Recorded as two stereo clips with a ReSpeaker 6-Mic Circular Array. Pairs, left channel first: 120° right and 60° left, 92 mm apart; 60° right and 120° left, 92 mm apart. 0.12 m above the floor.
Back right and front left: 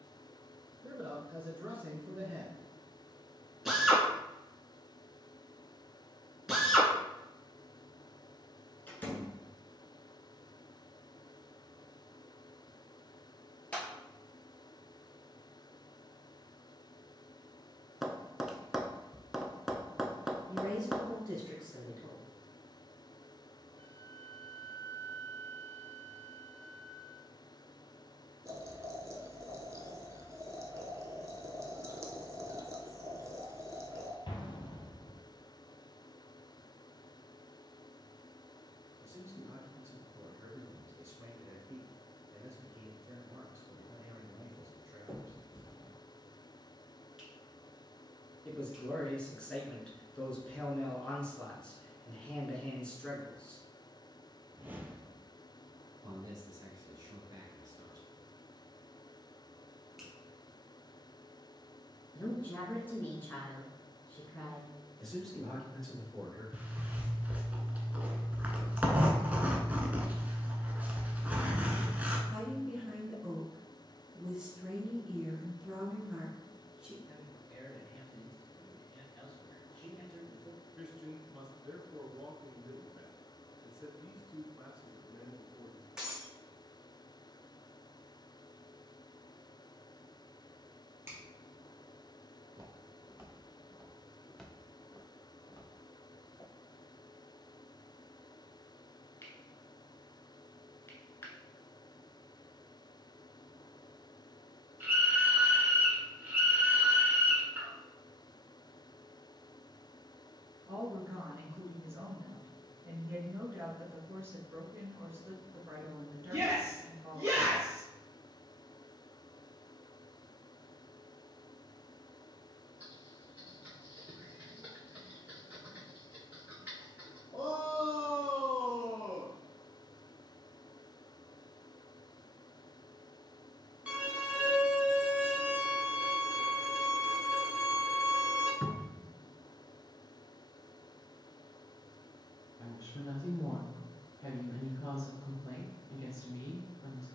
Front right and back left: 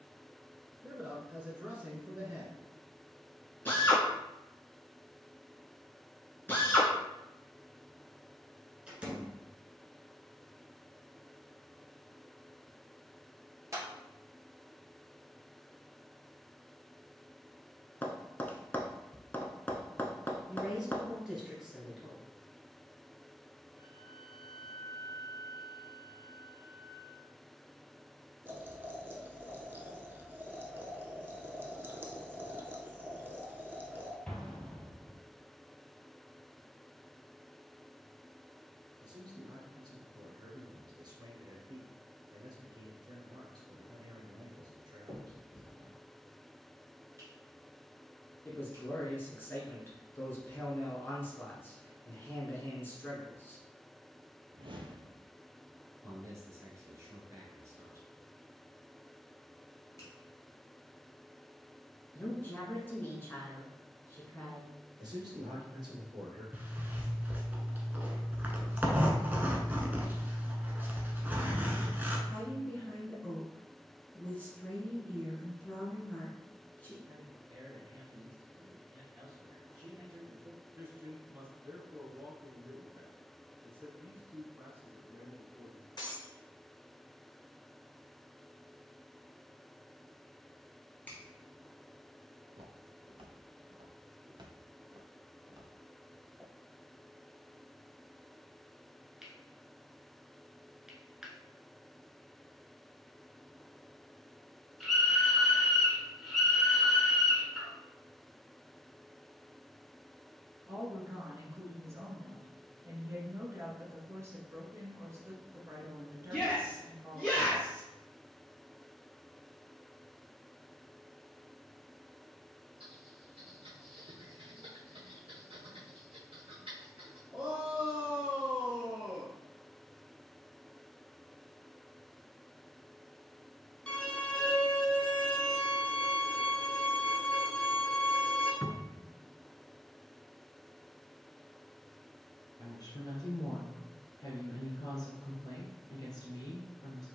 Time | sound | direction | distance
0.8 | a man speaking | 75° left | 1.1 m
3.6 | a drill | 25° right | 1.8 m
8.9 | a door slam | 170° right | 1.3 m
13.7 | a clap | 170° left | 1.6 m
18.0 | tapping | 25° right | 0.6 m
20.5 | a woman speaking | 25° left | 2 m
23.8 | a flute | 175° left | 0.5 m
28.4 | boiling | 70° left | 0.6 m
34.3 | an explosion | 135° right | 0.7 m
39.0 | a man speaking | 110° left | 1.9 m
45.1 | a finger snap | 140° left | 1.7 m
48.5 | a man speaking | 60° right | 1.5 m
54.5 | a whoosh | 130° left | 0.6 m
56.0 | a man speaking | 80° left | 1.4 m
60.0 | a finger snap | 25° right | 1.5 m
62.1 | a woman speaking | 85° right | 1.1 m
65.0 | a man speaking | 155° left | 2.5 m
66.5 | a zipper | 100° left | 0.8 m
72.3 | a woman speaking | 10° right | 1.3 m
77.1 | a man speaking | 170° left | 1.8 m
80.7 | a man speaking | 125° left | 1.1 m
86.0 | breaking glass | 25° right | 1.6 m
91.1 | a finger snap | 5° left | 1.8 m
92.5 | footsteps | 110° left | 1.6 m
99.2 | cutlery clinking | 160° right | 0.8 m
104.8 | a scream | 30° left | 1.6 m
110.7 | a woman speaking | 95° left | 1.3 m
116.3 | a shout | 20° left | 1.7 m
122.8 | typing on a keyboard | 130° left | 1.9 m
127.3 | a shout | 160° right | 2 m
133.9 | a violin | 5° left | 0.9 m
138.6 | a cupboard door | 45° left | 0.6 m
142.6 | a woman speaking | 80° right | 1.6 m